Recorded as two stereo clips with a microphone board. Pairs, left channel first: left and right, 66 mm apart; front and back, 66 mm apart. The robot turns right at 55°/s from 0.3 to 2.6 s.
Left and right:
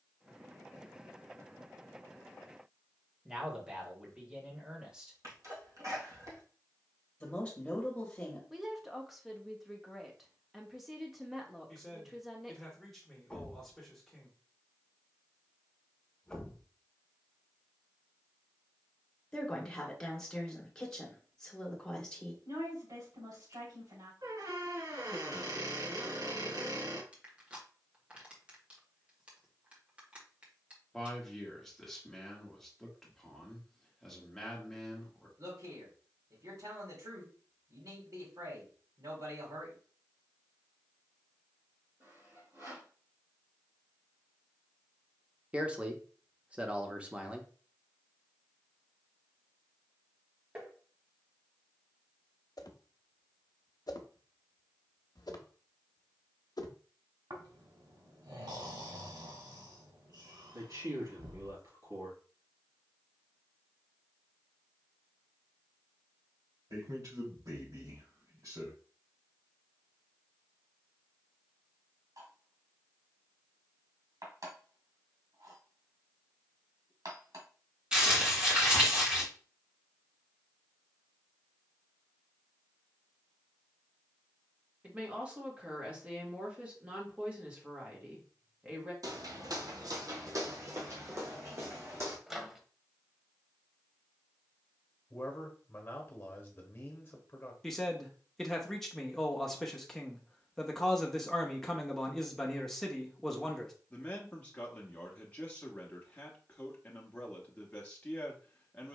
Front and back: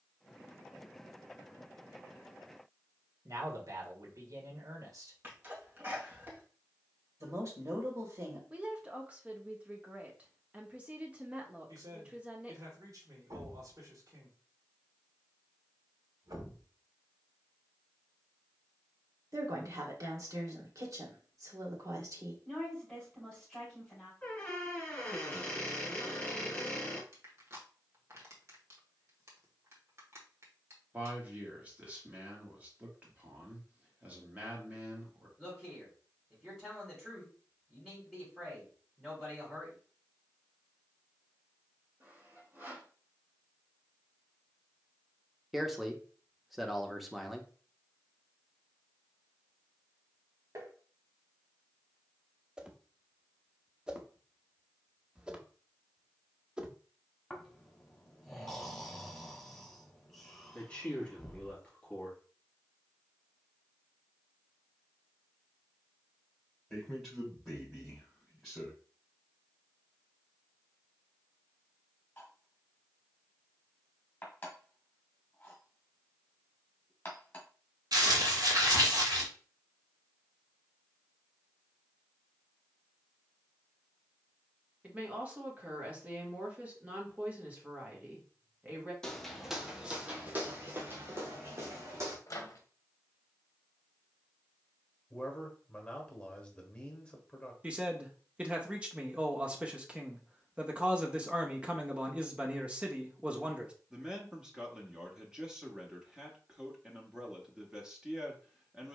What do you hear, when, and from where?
3.2 s a man speaking: 165° right, 1.4 m
5.2 s a sneeze: 120° right, 2 m
7.2 s a man speaking: 165° left, 1.8 m
8.5 s a woman speaking: 170° right, 0.8 m
11.7 s a man speaking: 175° left, 1.6 m
13.3 s a thud: 165° left, 1.4 m
19.3 s a woman speaking: 170° left, 1.4 m
22.4 s a woman speaking: 80° right, 3 m
24.2 s a squeak: 70° right, 2.5 m
27.1 s crushing: 155° right, 1.4 m
30.9 s a man speaking: 170° left, 1.4 m
35.4 s a man speaking: 95° right, 3 m
42.0 s sawing: 125° right, 2.5 m
45.5 s a man speaking: 90° right, 0.7 m
50.5 s tapping: 155° right, 1.2 m
52.6 s a whoosh: 105° left, 0.6 m
57.3 s snoring: 85° right, 1.3 m
60.5 s a man speaking: 75° right, 3 m
66.7 s a man speaking: 90° right, 3 m
72.2 s cutlery clinking: 65° right, 1.6 m
77.9 s crumpling: 165° right, 1.7 m
84.8 s a woman speaking: 135° right, 1.4 m
89.0 s footsteps: 80° right, 0.9 m; by 92.2 s 135° right, 2 m
92.3 s a microwave: 10° right, 0.8 m
95.1 s a man speaking: 60° left, 1.2 m
97.6 s a man speaking: 165° left, 0.7 m
103.9 s a man speaking: 115° left, 0.8 m